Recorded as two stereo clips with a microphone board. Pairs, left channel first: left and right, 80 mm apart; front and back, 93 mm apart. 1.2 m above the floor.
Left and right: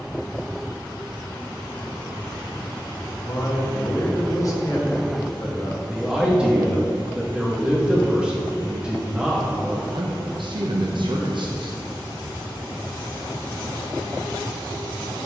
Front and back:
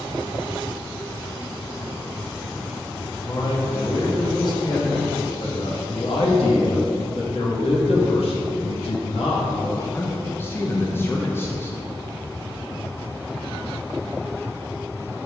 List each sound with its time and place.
3.2 s a man speaking: 45° left, 1.9 m
5.9 s a man speaking: 10° right, 2 m
9.9 s a man speaking: 65° right, 0.9 m